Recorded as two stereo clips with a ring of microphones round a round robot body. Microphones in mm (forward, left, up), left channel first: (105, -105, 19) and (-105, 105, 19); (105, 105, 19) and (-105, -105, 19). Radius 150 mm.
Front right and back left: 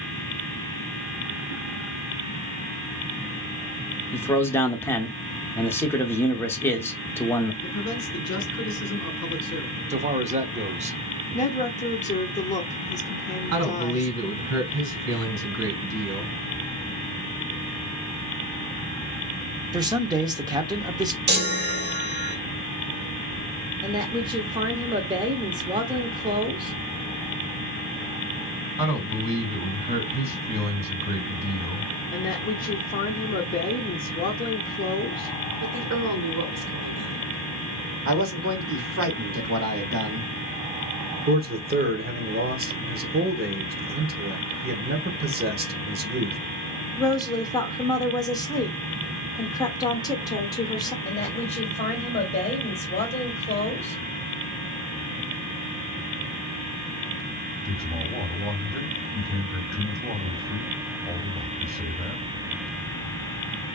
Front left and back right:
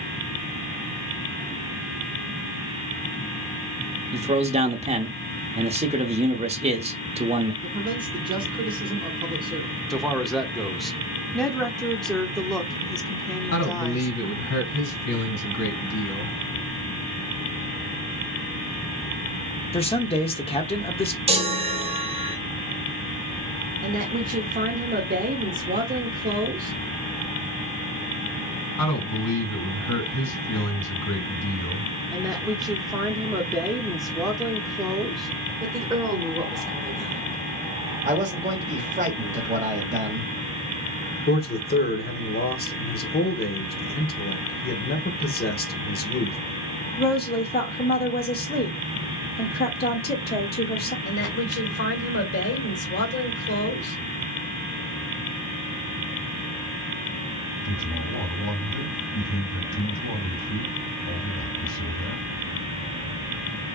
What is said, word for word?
He throws down the pen, and the secret of the universe is, to one... It prevents the just criticism of public servant. So far as that goes. Ned Rector observed the look in his companion's eyes. I don't believe it would hurt his feelings a great deal. For some days, the captain of this... And that means you find him a babe in swaddling clothes? I don't believe it would hurt his feelings a great deal. And that means you find him a babe in swaddling clothes? But the Earl knew what was going on. I wasn't going to be frightened at what I had done. George the Third, having lost in his old age the intellect he had never possessed in his youth. Rosalie thought her mother was asleep, and crept on tiptoe to her side. And that we should find him a babe in swaddling clothes? It's not a wonder. You can't get too far with you. All you have to say that.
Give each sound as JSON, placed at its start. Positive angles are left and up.
{"t": 4.1, "sound": "a man speaking", "azimuth_deg": -115, "distance_m": 0.7}
{"t": 7.6, "sound": "a man speaking", "azimuth_deg": -65, "distance_m": 1.2}
{"t": 9.9, "sound": "a man speaking", "azimuth_deg": 135, "distance_m": 0.8}
{"t": 11.3, "sound": "a woman speaking", "azimuth_deg": -40, "distance_m": 0.8}
{"t": 13.5, "sound": "a man speaking", "azimuth_deg": 90, "distance_m": 1.8}
{"t": 19.7, "sound": "a man speaking", "azimuth_deg": 80, "distance_m": 0.8}
{"t": 21.3, "sound": "a chime", "azimuth_deg": 165, "distance_m": 1.1}
{"t": 23.8, "sound": "a woman speaking", "azimuth_deg": -165, "distance_m": 0.8}
{"t": 28.8, "sound": "a man speaking", "azimuth_deg": 65, "distance_m": 2.5}
{"t": 32.1, "sound": "a woman speaking", "azimuth_deg": -45, "distance_m": 0.8}
{"t": 35.6, "sound": "a woman speaking", "azimuth_deg": 150, "distance_m": 1.6}
{"t": 38.0, "sound": "a man speaking", "azimuth_deg": 165, "distance_m": 1.7}
{"t": 41.3, "sound": "a man speaking", "azimuth_deg": 90, "distance_m": 1.0}
{"t": 47.0, "sound": "a woman speaking", "azimuth_deg": 20, "distance_m": 1.5}
{"t": 51.0, "sound": "a woman speaking", "azimuth_deg": 20, "distance_m": 2.0}
{"t": 57.6, "sound": "a man speaking", "azimuth_deg": 55, "distance_m": 2.5}